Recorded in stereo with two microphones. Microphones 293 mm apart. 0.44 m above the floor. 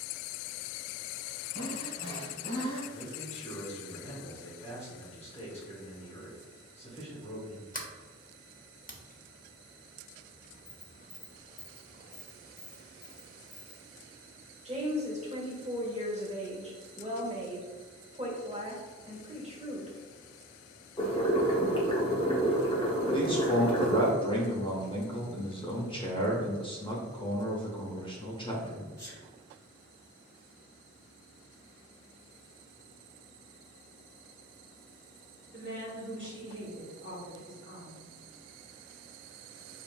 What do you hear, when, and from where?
1.6 s breathing: 15° left (ahead or behind), 1.9 m
2.9 s a man speaking: 20° left (ahead or behind), 1.3 m
7.7 s a sliding door: 30° left (ahead or behind), 0.6 m
14.7 s a woman speaking: 25° right (ahead or behind), 1.2 m
21.0 s boiling: 20° left (ahead or behind), 0.9 m
23.1 s a man speaking: 20° left (ahead or behind), 1.0 m
29.0 s a sneeze: 35° right (ahead or behind), 2.0 m
35.5 s a woman speaking: 40° right (ahead or behind), 1.4 m